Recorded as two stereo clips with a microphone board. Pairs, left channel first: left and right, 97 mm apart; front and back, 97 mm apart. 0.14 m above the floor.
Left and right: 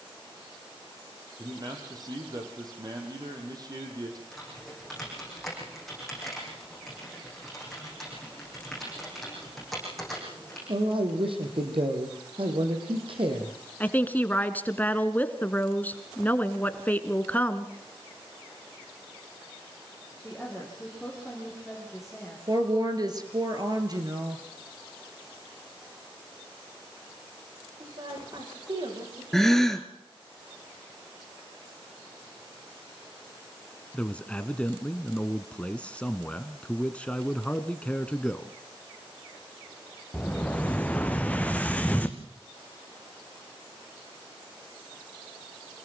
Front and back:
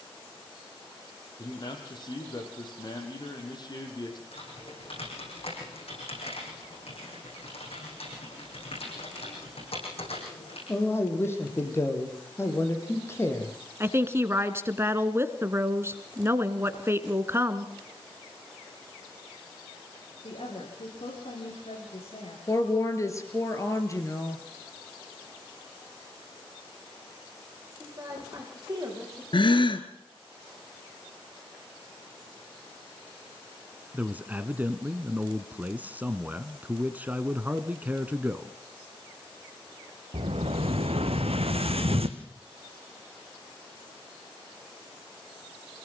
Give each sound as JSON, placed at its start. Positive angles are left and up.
{"t": 1.4, "sound": "a man speaking", "azimuth_deg": -40, "distance_m": 4.5}
{"t": 4.3, "sound": "typing on a keyboard", "azimuth_deg": 5, "distance_m": 8.5}
{"t": 10.7, "sound": "a man speaking", "azimuth_deg": -65, "distance_m": 5.0}
{"t": 13.8, "sound": "a woman speaking", "azimuth_deg": 145, "distance_m": 1.3}
{"t": 20.2, "sound": "a woman speaking", "azimuth_deg": 0, "distance_m": 7.0}
{"t": 22.5, "sound": "a woman speaking", "azimuth_deg": -50, "distance_m": 2.5}
{"t": 27.8, "sound": "a woman speaking", "azimuth_deg": -120, "distance_m": 8.5}
{"t": 29.3, "sound": "a gasp", "azimuth_deg": 5, "distance_m": 1.4}
{"t": 33.9, "sound": "a man speaking", "azimuth_deg": 145, "distance_m": 1.1}
{"t": 40.1, "sound": "an explosion", "azimuth_deg": 170, "distance_m": 1.6}